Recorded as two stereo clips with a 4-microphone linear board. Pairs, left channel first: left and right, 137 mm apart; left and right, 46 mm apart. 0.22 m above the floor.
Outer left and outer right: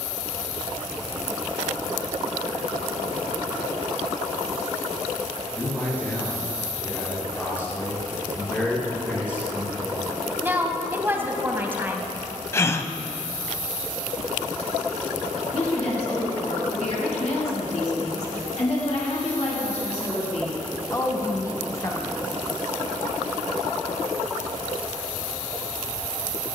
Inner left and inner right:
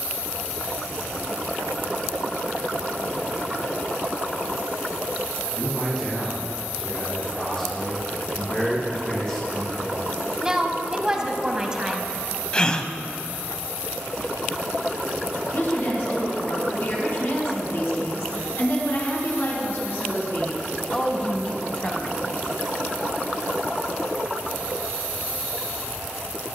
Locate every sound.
5.6 s a man speaking: 15° left (ahead or behind), 4.5 m
10.4 s a woman speaking: 15° right (ahead or behind), 1.0 m
12.5 s a gasp: 20° left (ahead or behind), 0.6 m
15.5 s a woman speaking: 55° left (ahead or behind), 3 m
20.9 s a woman speaking: 20° left (ahead or behind), 1.2 m